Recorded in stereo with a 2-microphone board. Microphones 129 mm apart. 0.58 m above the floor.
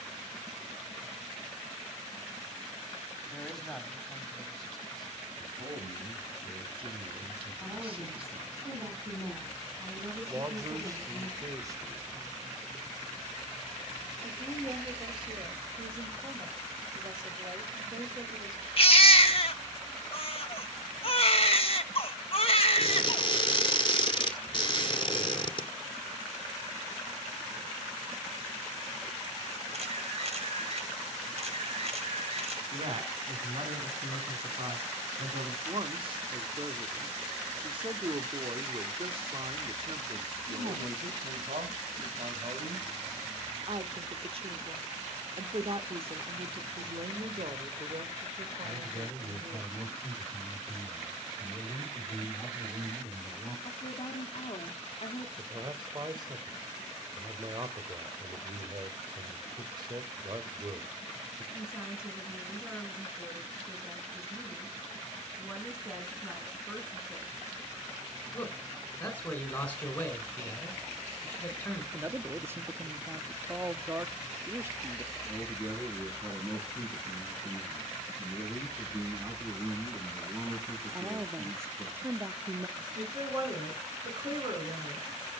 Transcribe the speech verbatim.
There is none. One, two, three, fish. Segundo Henry Garcia, he's in coma. He lost his wife very quickly. Yeah, there's another explanation for God. Once, as president, he said to a boy who had just signed the temperance bill, I think of the children, and for that reason I need to keep lonely daughter directed to follow her. After about an hour, I hope for perhaps five seconds. I have my optograph on the blue head and the quick set dark good. In scientific news, our reporter Shradak is meeting. What is that planet person say? Look, that's where you lost your way, Pierre. You should have turned. Another day, the simpleton encountered a tall, dark, fierce kind of fellow. Altogether, we are quite a most interesting afternoon. In relief of being out of the wind and the warmer temperature. At all events, turn back to... If you're wondering, the clearer wind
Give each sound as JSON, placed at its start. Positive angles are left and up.
{"t": 3.3, "sound": "a man speaking", "side_deg": 5, "distance_m": 3.5}
{"t": 5.4, "sound": "a man speaking", "side_deg": -45, "distance_m": 4.0}
{"t": 7.6, "sound": "a woman speaking", "side_deg": -25, "distance_m": 6.0}
{"t": 10.3, "sound": "a man speaking", "side_deg": -25, "distance_m": 2.0}
{"t": 14.2, "sound": "a woman speaking", "side_deg": -35, "distance_m": 2.5}
{"t": 18.8, "sound": "a baby crying", "side_deg": 45, "distance_m": 1.1}
{"t": 22.8, "sound": "crushing", "side_deg": 40, "distance_m": 2.0}
{"t": 29.7, "sound": "a camera shutter", "side_deg": -55, "distance_m": 2.5}
{"t": 32.7, "sound": "a man speaking", "side_deg": -50, "distance_m": 4.5}
{"t": 35.6, "sound": "a man speaking", "side_deg": -45, "distance_m": 1.2}
{"t": 40.5, "sound": "a man speaking", "side_deg": -75, "distance_m": 4.5}
{"t": 43.7, "sound": "a woman speaking", "side_deg": -45, "distance_m": 1.1}
{"t": 46.8, "sound": "a woman speaking", "side_deg": -60, "distance_m": 2.5}
{"t": 48.6, "sound": "a man speaking", "side_deg": 5, "distance_m": 9.5}
{"t": 53.6, "sound": "a woman speaking", "side_deg": 50, "distance_m": 1.4}
{"t": 55.4, "sound": "a man speaking", "side_deg": -35, "distance_m": 1.8}
{"t": 61.5, "sound": "a woman speaking", "side_deg": -5, "distance_m": 5.5}
{"t": 68.3, "sound": "a man speaking", "side_deg": 15, "distance_m": 5.0}
{"t": 71.9, "sound": "a man speaking", "side_deg": -20, "distance_m": 0.6}
{"t": 75.3, "sound": "a man speaking", "side_deg": -25, "distance_m": 4.5}
{"t": 80.9, "sound": "a woman speaking", "side_deg": -20, "distance_m": 0.6}
{"t": 82.8, "sound": "a woman speaking", "side_deg": -35, "distance_m": 7.0}